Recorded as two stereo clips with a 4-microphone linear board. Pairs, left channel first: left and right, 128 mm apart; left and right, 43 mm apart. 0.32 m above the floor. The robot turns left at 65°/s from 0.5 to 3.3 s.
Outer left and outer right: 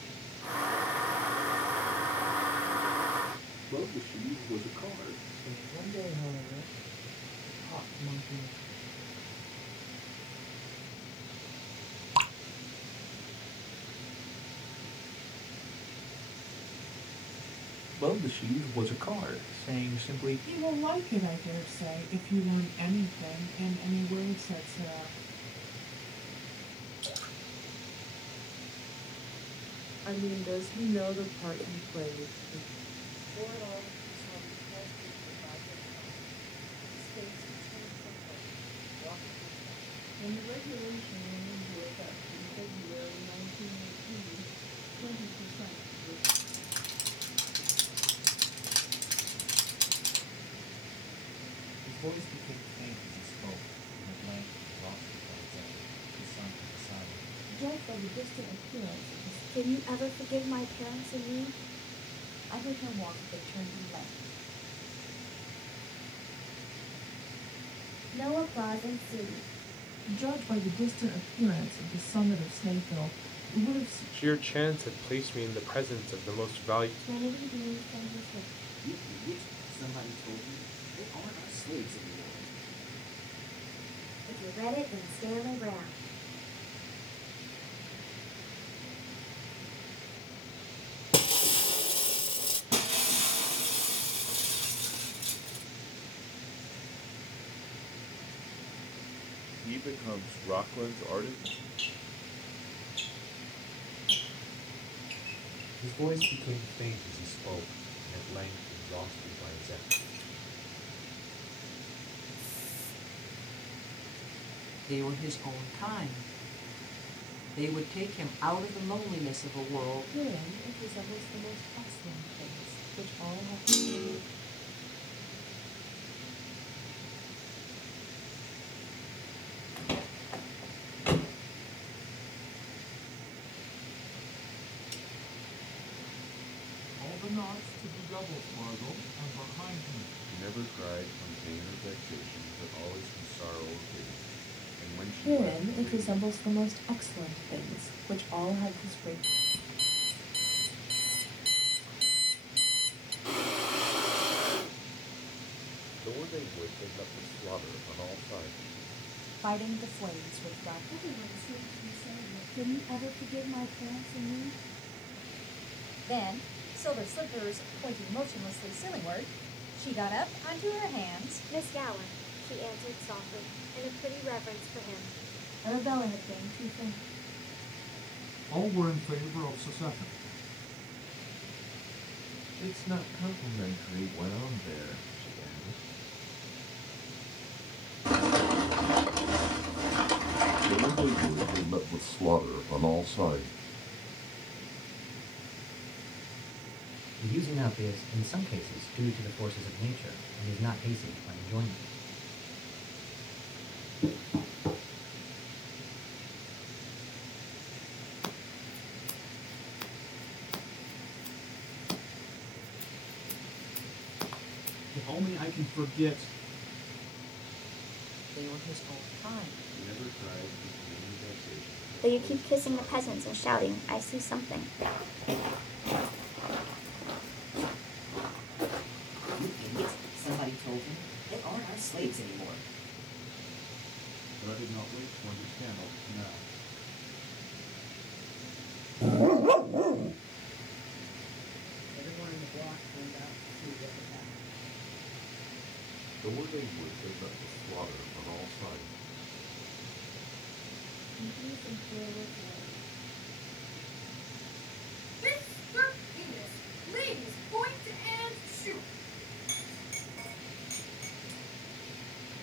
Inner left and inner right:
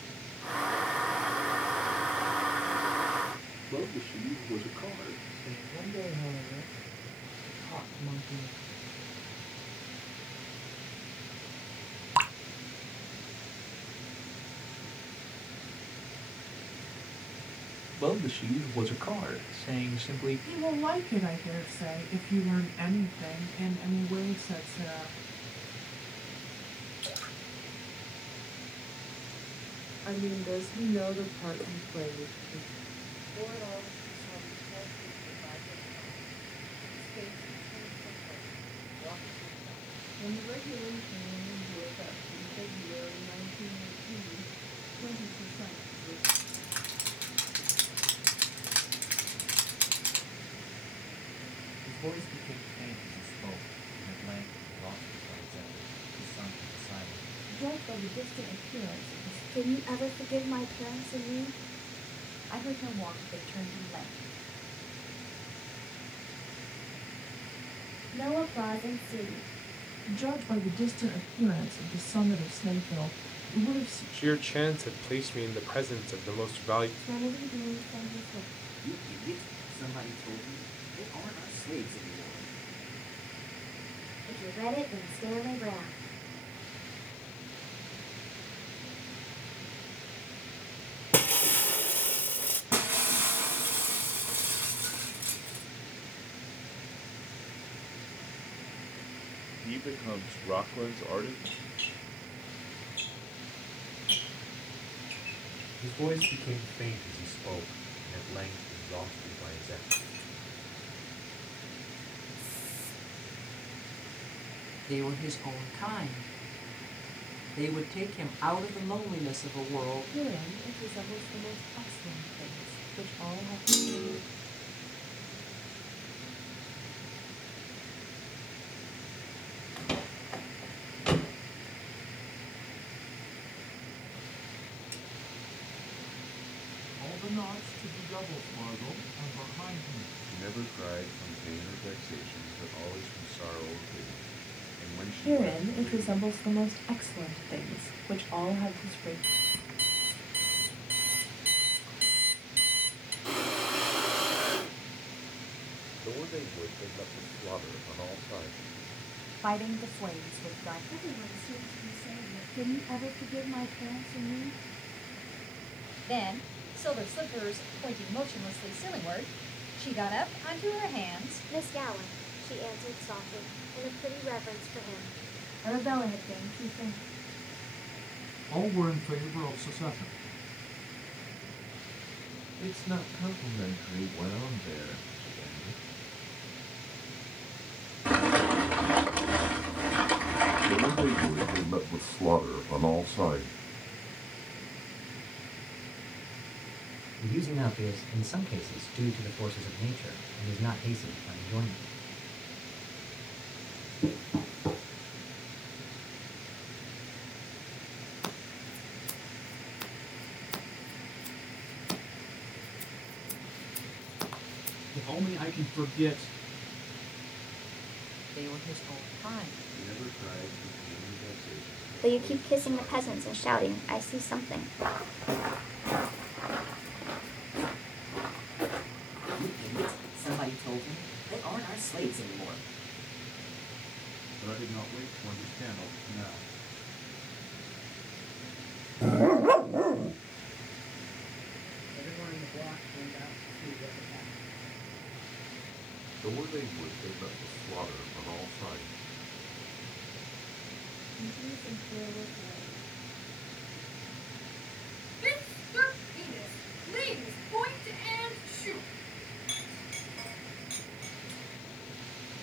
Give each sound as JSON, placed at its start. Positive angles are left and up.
{"t": 3.7, "sound": "a man speaking", "side_deg": -30, "distance_m": 3.5}
{"t": 5.7, "sound": "a woman speaking", "side_deg": -25, "distance_m": 5.0}
{"t": 12.2, "sound": "dripping", "side_deg": -50, "distance_m": 0.7}
{"t": 18.0, "sound": "a man speaking", "side_deg": -20, "distance_m": 1.6}
{"t": 20.5, "sound": "a woman speaking", "side_deg": -55, "distance_m": 2.5}
{"t": 27.0, "sound": "dripping", "side_deg": -30, "distance_m": 4.0}
{"t": 30.1, "sound": "a woman speaking", "side_deg": 0, "distance_m": 1.0}
{"t": 31.6, "sound": "footsteps", "side_deg": -55, "distance_m": 1.4}
{"t": 33.2, "sound": "a woman speaking", "side_deg": -30, "distance_m": 4.5}
{"t": 40.2, "sound": "a woman speaking", "side_deg": -40, "distance_m": 1.9}
{"t": 46.2, "sound": "crushing", "side_deg": -35, "distance_m": 2.5}
{"t": 51.9, "sound": "a man speaking", "side_deg": -50, "distance_m": 1.6}
{"t": 57.5, "sound": "a woman speaking", "side_deg": -35, "distance_m": 1.6}
{"t": 59.5, "sound": "a woman speaking", "side_deg": 15, "distance_m": 1.0}
{"t": 62.5, "sound": "a woman speaking", "side_deg": -30, "distance_m": 1.4}
{"t": 68.1, "sound": "a woman speaking", "side_deg": -5, "distance_m": 2.0}
{"t": 70.1, "sound": "a woman speaking", "side_deg": -10, "distance_m": 3.5}
{"t": 74.1, "sound": "a man speaking", "side_deg": 10, "distance_m": 0.9}
{"t": 77.0, "sound": "a woman speaking", "side_deg": -55, "distance_m": 2.5}
{"t": 78.8, "sound": "a man speaking", "side_deg": -40, "distance_m": 5.0}
{"t": 84.3, "sound": "a woman speaking", "side_deg": -20, "distance_m": 4.5}
{"t": 91.1, "sound": "breaking glass", "side_deg": 45, "distance_m": 0.6}
{"t": 92.7, "sound": "breaking glass", "side_deg": -55, "distance_m": 1.8}
{"t": 99.6, "sound": "a man speaking", "side_deg": -15, "distance_m": 0.8}
{"t": 101.4, "sound": "a squeak", "side_deg": -50, "distance_m": 1.3}
{"t": 105.8, "sound": "a man speaking", "side_deg": -30, "distance_m": 4.0}
{"t": 109.9, "sound": "breaking glass", "side_deg": -70, "distance_m": 1.4}
{"t": 112.4, "sound": "a hiss", "side_deg": -60, "distance_m": 2.5}
{"t": 114.9, "sound": "a woman speaking", "side_deg": -5, "distance_m": 2.5}
{"t": 120.1, "sound": "a woman speaking", "side_deg": -40, "distance_m": 2.5}
{"t": 123.7, "sound": "a clunk", "side_deg": 5, "distance_m": 0.7}
{"t": 129.8, "sound": "a door slam", "side_deg": 15, "distance_m": 1.5}
{"t": 134.9, "sound": "a snare drum", "side_deg": -55, "distance_m": 1.6}
{"t": 137.0, "sound": "a man speaking", "side_deg": -10, "distance_m": 3.5}
{"t": 140.3, "sound": "a man speaking", "side_deg": -20, "distance_m": 1.4}
{"t": 145.2, "sound": "a woman speaking", "side_deg": -30, "distance_m": 1.9}
{"t": 149.2, "sound": "an alarm clock", "side_deg": -45, "distance_m": 0.8}
{"t": 153.2, "sound": "breathing", "side_deg": -5, "distance_m": 2.5}
{"t": 156.1, "sound": "a man speaking", "side_deg": 20, "distance_m": 1.0}
{"t": 159.4, "sound": "a woman speaking", "side_deg": -45, "distance_m": 1.6}
{"t": 160.9, "sound": "a woman speaking", "side_deg": -20, "distance_m": 3.5}
{"t": 162.5, "sound": "a woman speaking", "side_deg": -40, "distance_m": 3.0}
{"t": 166.1, "sound": "a woman speaking", "side_deg": 20, "distance_m": 1.4}
{"t": 171.5, "sound": "a woman speaking", "side_deg": 15, "distance_m": 0.9}
{"t": 175.6, "sound": "a woman speaking", "side_deg": -30, "distance_m": 1.9}
{"t": 178.5, "sound": "a man speaking", "side_deg": 15, "distance_m": 2.5}
{"t": 182.6, "sound": "a man speaking", "side_deg": 5, "distance_m": 1.8}
{"t": 188.1, "sound": "crumpling", "side_deg": -35, "distance_m": 4.5}
{"t": 190.7, "sound": "a man speaking", "side_deg": -45, "distance_m": 1.9}
{"t": 197.2, "sound": "a man speaking", "side_deg": -10, "distance_m": 2.0}
{"t": 204.0, "sound": "knocking", "side_deg": 0, "distance_m": 3.5}
{"t": 208.2, "sound": "scissors", "side_deg": 10, "distance_m": 1.4}
{"t": 214.9, "sound": "a man speaking", "side_deg": -5, "distance_m": 3.0}
{"t": 218.3, "sound": "a woman speaking", "side_deg": -35, "distance_m": 1.2}
{"t": 219.7, "sound": "a man speaking", "side_deg": -5, "distance_m": 2.0}
{"t": 222.0, "sound": "a woman speaking", "side_deg": 20, "distance_m": 0.9}
{"t": 224.8, "sound": "footsteps", "side_deg": -75, "distance_m": 1.7}
{"t": 229.4, "sound": "a man speaking", "side_deg": -55, "distance_m": 3.0}
{"t": 234.4, "sound": "a man speaking", "side_deg": -40, "distance_m": 3.5}
{"t": 239.0, "sound": "a dog barking", "side_deg": -50, "distance_m": 0.6}
{"t": 241.9, "sound": "a man speaking", "side_deg": -35, "distance_m": 5.0}
{"t": 246.2, "sound": "a man speaking", "side_deg": -60, "distance_m": 3.0}
{"t": 251.2, "sound": "a woman speaking", "side_deg": -25, "distance_m": 2.5}
{"t": 255.2, "sound": "a shout", "side_deg": 15, "distance_m": 3.0}
{"t": 259.5, "sound": "a clink", "side_deg": -20, "distance_m": 4.5}